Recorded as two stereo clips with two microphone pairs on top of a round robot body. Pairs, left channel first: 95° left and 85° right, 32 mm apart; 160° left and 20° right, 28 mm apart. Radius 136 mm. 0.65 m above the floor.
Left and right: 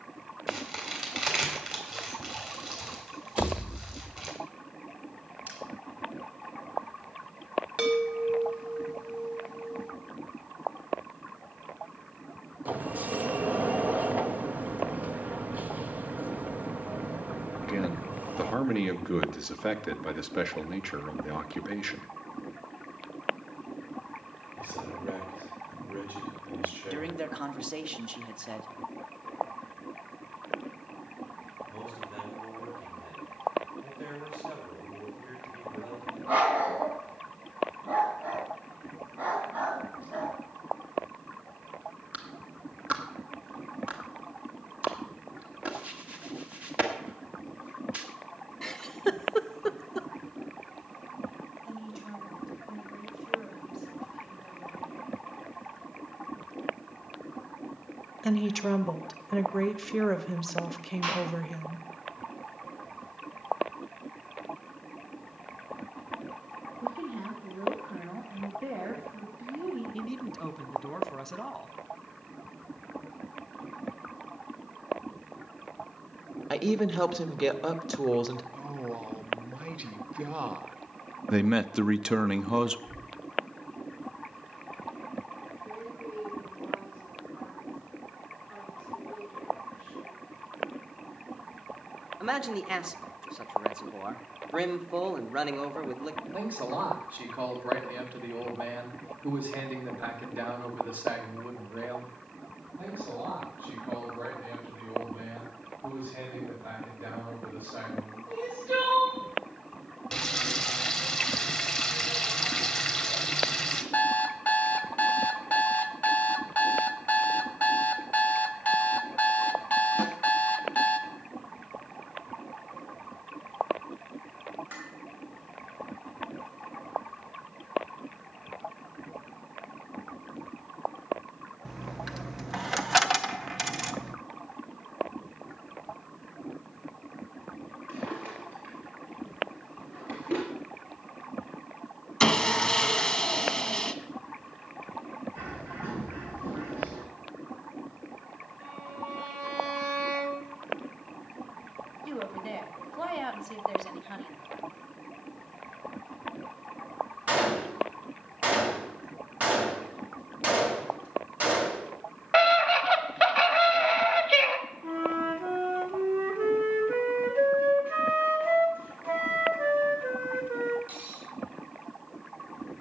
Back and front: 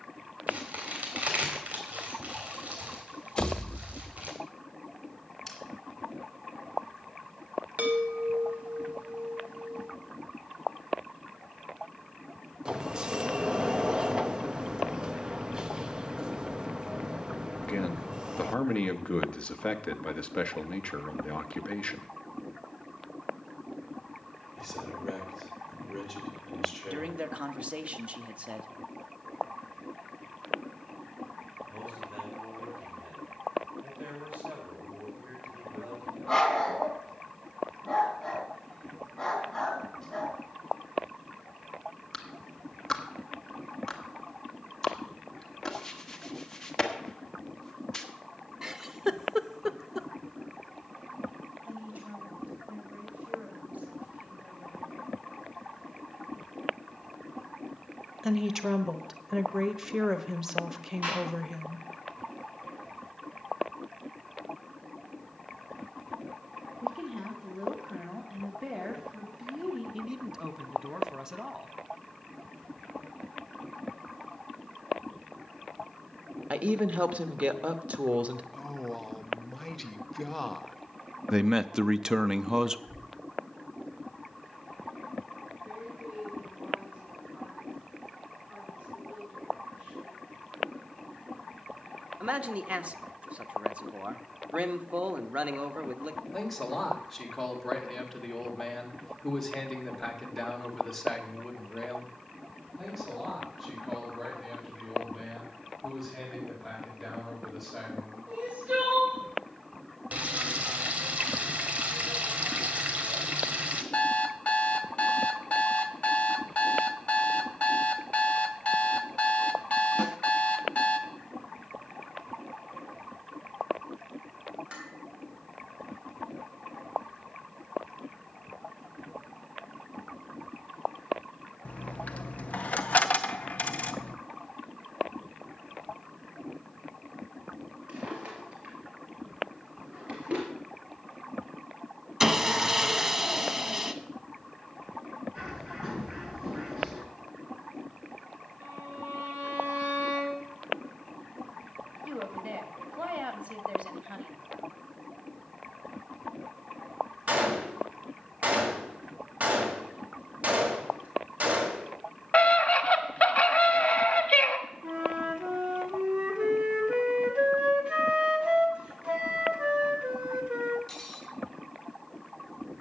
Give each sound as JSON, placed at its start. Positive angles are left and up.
{"t": 0.5, "sound": "a crack", "azimuth_deg": -20, "distance_m": 3.5}
{"t": 3.4, "sound": "a pop", "azimuth_deg": -140, "distance_m": 1.8}
{"t": 5.5, "sound": "scissors", "azimuth_deg": -120, "distance_m": 2.5}
{"t": 7.8, "sound": "a chime", "azimuth_deg": -30, "distance_m": 1.8}
{"t": 12.7, "sound": "a sliding door", "azimuth_deg": -70, "distance_m": 0.6}
{"t": 17.6, "sound": "a man speaking", "azimuth_deg": -160, "distance_m": 1.0}
{"t": 24.6, "sound": "a man speaking", "azimuth_deg": -110, "distance_m": 3.5}
{"t": 26.9, "sound": "a man speaking", "azimuth_deg": -25, "distance_m": 1.0}
{"t": 31.7, "sound": "a man speaking", "azimuth_deg": -45, "distance_m": 3.5}
{"t": 36.3, "sound": "a dog barking", "azimuth_deg": -120, "distance_m": 3.0}
{"t": 42.1, "sound": "a clap", "azimuth_deg": -130, "distance_m": 1.6}
{"t": 48.6, "sound": "a giggle", "azimuth_deg": 35, "distance_m": 0.8}
{"t": 51.6, "sound": "a woman speaking", "azimuth_deg": -15, "distance_m": 3.0}
{"t": 58.2, "sound": "a woman speaking", "azimuth_deg": 25, "distance_m": 1.2}
{"t": 61.0, "sound": "a gunshot", "azimuth_deg": -45, "distance_m": 6.0}
{"t": 66.8, "sound": "a woman speaking", "azimuth_deg": -90, "distance_m": 1.9}
{"t": 69.9, "sound": "a man speaking", "azimuth_deg": 30, "distance_m": 1.3}
{"t": 76.5, "sound": "a woman speaking", "azimuth_deg": 0, "distance_m": 1.0}
{"t": 78.5, "sound": "a man speaking", "azimuth_deg": -115, "distance_m": 0.9}
{"t": 81.3, "sound": "a man speaking", "azimuth_deg": -25, "distance_m": 0.5}
{"t": 82.9, "sound": "a thud", "azimuth_deg": -60, "distance_m": 7.0}
{"t": 85.6, "sound": "a woman speaking", "azimuth_deg": -50, "distance_m": 8.0}
{"t": 92.2, "sound": "a man speaking", "azimuth_deg": -15, "distance_m": 1.0}
{"t": 96.3, "sound": "a man speaking", "azimuth_deg": -110, "distance_m": 2.5}
{"t": 102.8, "sound": "a man speaking", "azimuth_deg": -100, "distance_m": 5.0}
{"t": 108.3, "sound": "crying", "azimuth_deg": -50, "distance_m": 4.0}
{"t": 110.1, "sound": "frying", "azimuth_deg": 10, "distance_m": 1.0}
{"t": 113.9, "sound": "an alarm clock", "azimuth_deg": 125, "distance_m": 0.8}
{"t": 120.0, "sound": "a snare drum", "azimuth_deg": -40, "distance_m": 1.0}
{"t": 124.7, "sound": "dishes clattering", "azimuth_deg": -70, "distance_m": 3.0}
{"t": 131.7, "sound": "a dropped coin", "azimuth_deg": -165, "distance_m": 0.5}
{"t": 137.9, "sound": "a drawer", "azimuth_deg": -60, "distance_m": 3.5}
{"t": 142.2, "sound": "sawing", "azimuth_deg": 40, "distance_m": 1.2}
{"t": 145.3, "sound": "a bird", "azimuth_deg": -85, "distance_m": 3.0}
{"t": 148.6, "sound": "a violin", "azimuth_deg": -40, "distance_m": 6.0}
{"t": 152.1, "sound": "a woman speaking", "azimuth_deg": -5, "distance_m": 1.9}
{"t": 157.3, "sound": "a gunshot", "azimuth_deg": -45, "distance_m": 1.9}
{"t": 162.3, "sound": "a scream", "azimuth_deg": -165, "distance_m": 1.5}
{"t": 164.8, "sound": "a flute", "azimuth_deg": -65, "distance_m": 1.8}
{"t": 170.9, "sound": "cutlery clinking", "azimuth_deg": -120, "distance_m": 4.0}